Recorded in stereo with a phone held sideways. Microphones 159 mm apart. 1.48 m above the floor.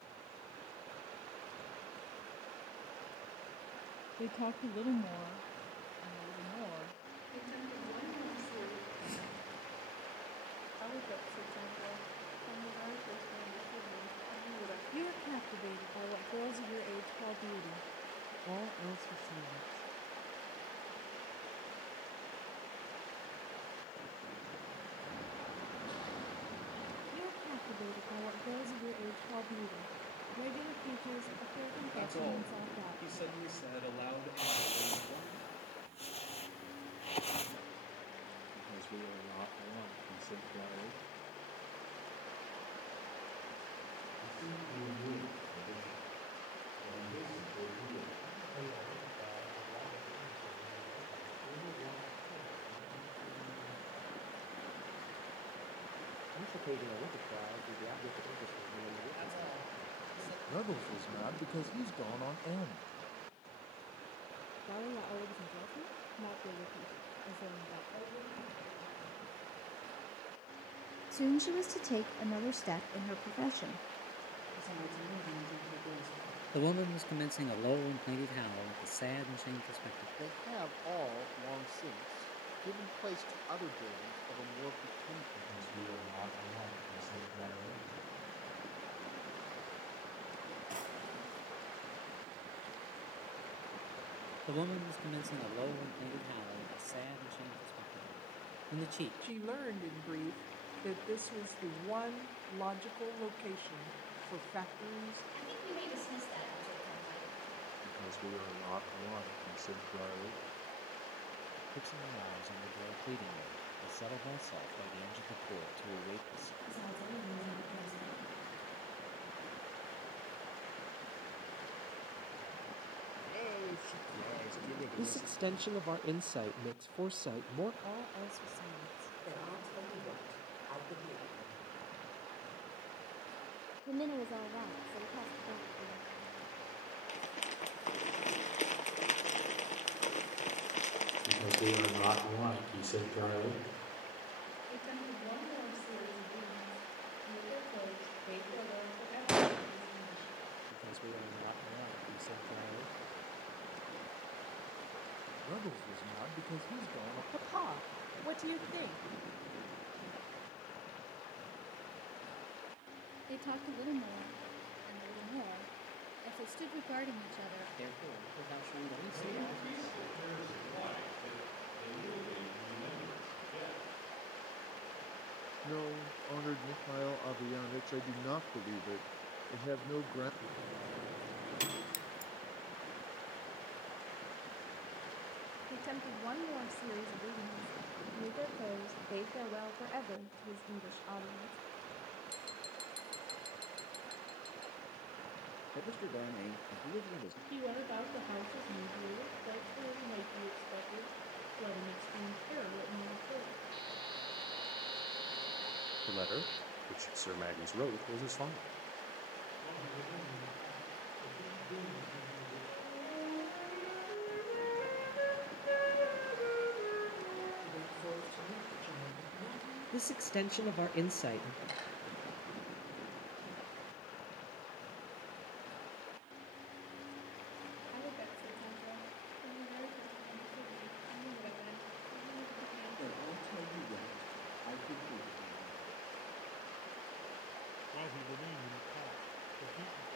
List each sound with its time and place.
4.2 s a woman speaking: 70° left (ahead or behind), 0.5 m; by 7.0 s 5° right (ahead or behind), 1.5 m
7.3 s a woman speaking: 85° left, 4.5 m
8.9 s a whoosh: 65° left (ahead or behind), 3 m
10.8 s a woman speaking: 20° left (ahead or behind), 3 m
14.9 s a woman speaking: 55° left (ahead or behind), 0.8 m
18.4 s a woman speaking: 20° right (ahead or behind), 0.5 m
25.1 s an explosion: 30° left (ahead or behind), 1.0 m
27.1 s a woman speaking: 45° right (ahead or behind), 2 m
31.9 s a man speaking: 75° left (ahead or behind), 2.5 m
34.4 s a whoosh: 40° left (ahead or behind), 0.7 m
38.5 s a man speaking: 55° left (ahead or behind), 1.4 m
44.2 s a man speaking: 90° left, 6.5 m
48.2 s a man speaking: 30° right (ahead or behind), 6.5 m
51.4 s a man speaking: 30° left (ahead or behind), 5 m
56.4 s a man speaking: 45° right (ahead or behind), 1.5 m
59.2 s a man speaking: 80° right, 4 m
60.5 s a man speaking: 40° left (ahead or behind), 0.7 m
64.7 s a woman speaking: 40° left (ahead or behind), 0.8 m
67.9 s a woman speaking: 85° left, 8 m
71.1 s a woman speaking: 20° left (ahead or behind), 0.7 m
74.5 s a woman speaking: 80° right, 3 m
76.5 s a man speaking: 75° left (ahead or behind), 0.6 m
80.2 s a man speaking: 25° right (ahead or behind), 0.8 m
85.3 s a man speaking: 20° right (ahead or behind), 8.5 m
90.7 s a drawer: 60° right (ahead or behind), 1.6 m
94.5 s a man speaking: 50° right (ahead or behind), 1.0 m
99.2 s a woman speaking: 10° right (ahead or behind), 1.4 m
105.3 s a woman speaking: 45° left (ahead or behind), 7 m
107.8 s a man speaking: 20° right (ahead or behind), 1.9 m
111.8 s a man speaking: 45° left (ahead or behind), 0.9 m
116.7 s a woman speaking: 60° left (ahead or behind), 8 m
123.3 s a man speaking: 60° left (ahead or behind), 1.0 m
125.0 s a man speaking: 35° right (ahead or behind), 0.6 m
127.8 s a woman speaking: 45° right (ahead or behind), 1.0 m
129.2 s a woman speaking: 20° right (ahead or behind), 6.5 m
133.9 s a woman speaking: 35° right (ahead or behind), 0.7 m
137.1 s a rattle: 50° left (ahead or behind), 0.6 m
141.3 s a man speaking: 40° left (ahead or behind), 5 m
144.7 s a woman speaking: 60° left (ahead or behind), 6 m
149.3 s a gunshot: 5° right (ahead or behind), 0.6 m
150.7 s a man speaking: 65° right (ahead or behind), 0.9 m
155.4 s a man speaking: 35° right (ahead or behind), 1.2 m
157.3 s a woman speaking: 25° right (ahead or behind), 1.2 m
163.3 s a woman speaking: 65° right (ahead or behind), 0.9 m
167.8 s a man speaking: 80° left, 1.8 m
169.1 s a man speaking: 50° left (ahead or behind), 10 m
175.6 s a man speaking: 25° left (ahead or behind), 0.6 m
180.4 s a microwave: 55° right (ahead or behind), 3 m
181.9 s scissors: 65° left (ahead or behind), 0.7 m
185.7 s a woman speaking: 15° right (ahead or behind), 1.7 m
192.3 s tapping: 30° right (ahead or behind), 1.9 m
195.8 s a man speaking: 65° left (ahead or behind), 0.8 m
197.5 s a woman speaking: 55° right (ahead or behind), 1.6 m
203.7 s a buzzer: 30° right (ahead or behind), 1.5 m
206.1 s a man speaking: 20° right (ahead or behind), 1.3 m
209.6 s a man speaking: 75° left (ahead or behind), 6 m
212.7 s a flute: 85° left, 5.5 m
217.6 s a woman speaking: 10° left (ahead or behind), 5 m
219.9 s a man speaking: 80° left, 1.1 m
221.6 s cutlery clinking: 25° right (ahead or behind), 4.5 m
227.9 s a woman speaking: 60° left (ahead or behind), 3.5 m
233.0 s a woman speaking: 55° left (ahead or behind), 3 m
237.9 s a man speaking: 60° left (ahead or behind), 0.9 m